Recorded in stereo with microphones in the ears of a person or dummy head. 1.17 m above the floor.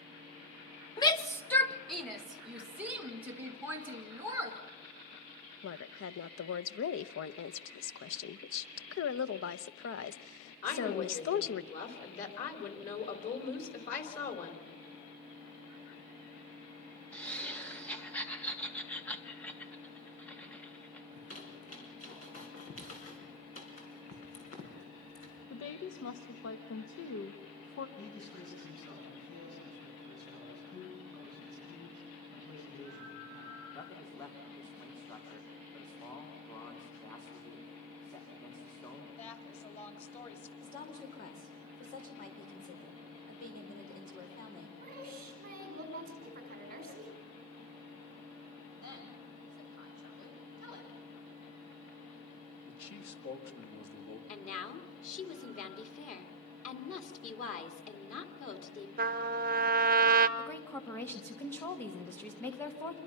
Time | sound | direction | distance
1.0 | a shout | 15° left (ahead or behind) | 0.8 m
5.6 | a woman speaking | 75° left (ahead or behind) | 0.8 m
10.6 | a woman speaking | 55° left (ahead or behind) | 4 m
17.1 | laughter | centre (ahead or behind) | 1.6 m
21.1 | a squeak | 40° left (ahead or behind) | 4.5 m
25.5 | a woman speaking | 70° left (ahead or behind) | 1.2 m
28.0 | a man speaking | 70° left (ahead or behind) | 9.5 m
33.7 | a man speaking | 10° left (ahead or behind) | 3 m
39.2 | a woman speaking | 45° left (ahead or behind) | 3 m
40.6 | a woman speaking | 40° left (ahead or behind) | 4.5 m
44.8 | a woman speaking | 55° right (ahead or behind) | 3.5 m
48.8 | a woman speaking | 70° left (ahead or behind) | 7.5 m
52.7 | a man speaking | 70° left (ahead or behind) | 2 m
54.3 | a woman speaking | 50° left (ahead or behind) | 2 m
59.0 | a trumpet | 35° right (ahead or behind) | 0.8 m
60.4 | a woman speaking | 5° left (ahead or behind) | 2.5 m